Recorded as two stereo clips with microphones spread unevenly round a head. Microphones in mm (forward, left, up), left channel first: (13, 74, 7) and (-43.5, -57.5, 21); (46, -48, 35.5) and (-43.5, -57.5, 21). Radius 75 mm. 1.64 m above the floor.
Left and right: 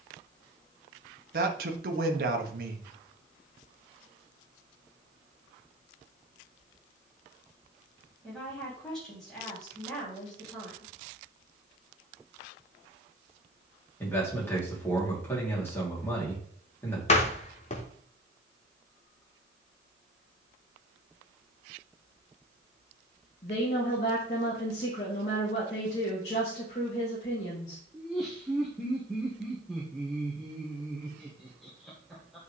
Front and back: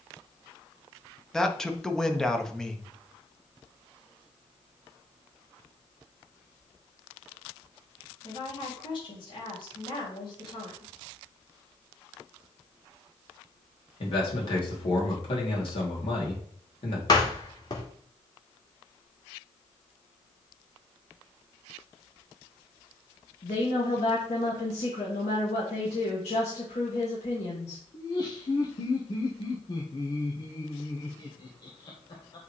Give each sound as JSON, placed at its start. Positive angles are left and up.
{"t": 1.3, "sound": "a man speaking", "azimuth_deg": -80, "distance_m": 1.1}
{"t": 8.2, "sound": "a woman speaking", "azimuth_deg": -20, "distance_m": 3.0}
{"t": 14.0, "sound": "a man speaking", "azimuth_deg": -10, "distance_m": 3.0}
{"t": 17.1, "sound": "a door slam", "azimuth_deg": 25, "distance_m": 1.0}
{"t": 23.4, "sound": "a woman speaking", "azimuth_deg": 20, "distance_m": 1.9}
{"t": 27.9, "sound": "laughter", "azimuth_deg": -25, "distance_m": 1.2}